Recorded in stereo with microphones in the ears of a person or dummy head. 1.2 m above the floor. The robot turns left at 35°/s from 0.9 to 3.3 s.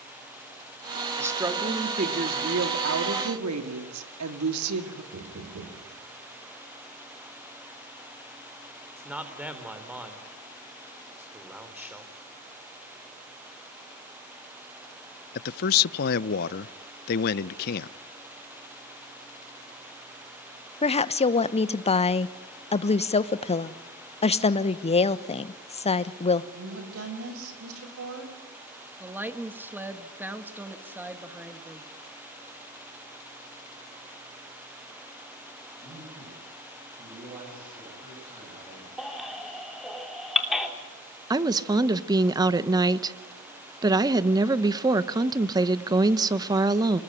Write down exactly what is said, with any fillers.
Struggling figures reeled out of the radiance, and Lucien... It's not them I'm on. It's the round shelf. At the first supply of water, they went into camp. Perhaps you'll want me to buy a blue sofa pillow, or some other Yale thing, sighed Will. You have done this, Mister Ford? The lightened sled bounced on its side behind them. I was fond of being out at night, but I had never before contemplated going so far alone.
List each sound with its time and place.
1.2 s a woman speaking: 10° right, 2 m; by 5.0 s 85° right, 2 m
5.1 s knocking: 50° right (ahead or behind), 3.5 m
9.0 s a man speaking: 5° right (ahead or behind), 3 m
15.3 s a man speaking: 50° left (ahead or behind), 0.7 m
20.8 s a woman speaking: 35° left (ahead or behind), 0.9 m
26.5 s a woman speaking: 70° right (ahead or behind), 5.5 m
29.0 s a woman speaking: 10° right (ahead or behind), 1.9 m
35.8 s a man speaking: 30° right (ahead or behind), 9 m
39.0 s a baby crying: centre (ahead or behind), 3 m
41.3 s a woman speaking: 20° right (ahead or behind), 1.0 m